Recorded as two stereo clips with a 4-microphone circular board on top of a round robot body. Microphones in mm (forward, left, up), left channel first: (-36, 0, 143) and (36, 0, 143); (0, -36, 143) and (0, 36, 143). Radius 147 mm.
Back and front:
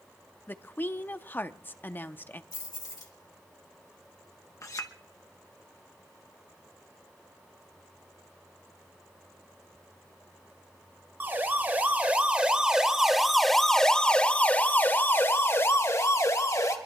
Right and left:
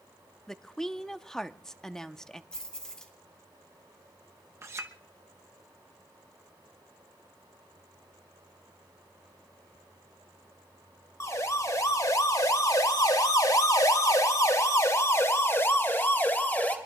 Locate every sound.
0.5 s a woman speaking: 165° right, 0.8 m
2.5 s keys jangling: 170° right, 2 m
4.6 s a clink: 140° left, 1.0 m
11.2 s a siren: 55° right, 2 m; by 16.8 s 150° right, 2 m